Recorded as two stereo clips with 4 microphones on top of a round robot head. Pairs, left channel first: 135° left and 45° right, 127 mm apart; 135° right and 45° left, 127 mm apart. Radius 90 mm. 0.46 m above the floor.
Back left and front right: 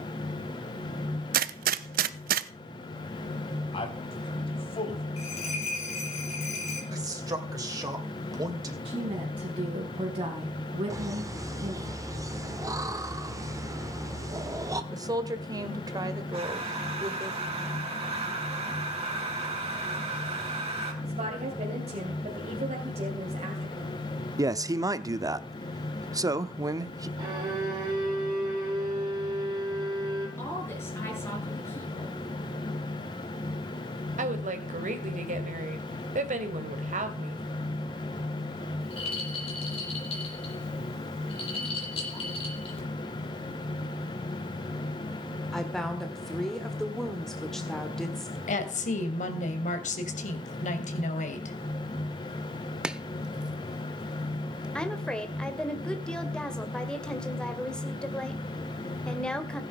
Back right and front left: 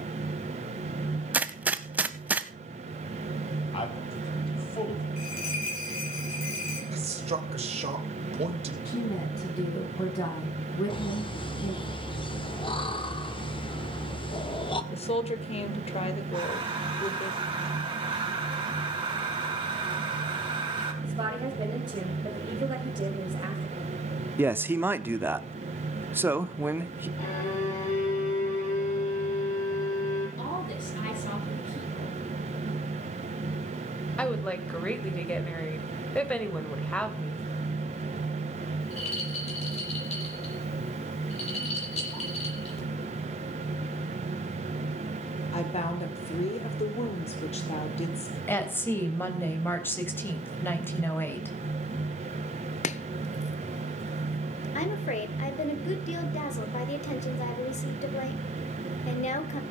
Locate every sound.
1.3 s a gunshot: 35° right, 0.6 m
3.7 s a man speaking: straight behind, 4 m
5.2 s a bell: straight behind, 5 m
6.9 s a man speaking: 15° left, 2.5 m
8.8 s a woman speaking: 95° right, 5.5 m
10.9 s laughter: 100° right, 2 m
14.9 s a woman speaking: 100° right, 1.6 m
16.3 s breathing: 5° right, 3.5 m
21.0 s a woman speaking: 10° right, 3 m
24.4 s a man speaking: 15° right, 1.0 m
27.2 s a violin: 100° right, 6 m
30.4 s a woman speaking: 150° right, 7.5 m
34.2 s a woman speaking: 55° right, 2.5 m
38.8 s a rattle: 175° right, 7.5 m
45.5 s a woman speaking: 135° right, 1.9 m
48.5 s a woman speaking: 150° left, 2.5 m
52.8 s chopping: 125° right, 0.8 m
54.8 s a woman speaking: 140° right, 2 m